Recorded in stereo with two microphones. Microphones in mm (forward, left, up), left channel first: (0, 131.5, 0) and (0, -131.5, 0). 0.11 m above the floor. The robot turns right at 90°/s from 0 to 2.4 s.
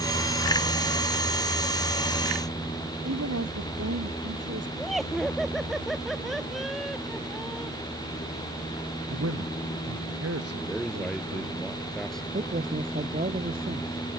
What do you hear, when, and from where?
3.0 s a woman speaking: 70° right (ahead or behind)
4.8 s laughter: centre (ahead or behind)
9.1 s a man speaking: 60° right (ahead or behind)
10.7 s a man speaking: centre (ahead or behind)
12.3 s a man speaking: 35° right (ahead or behind)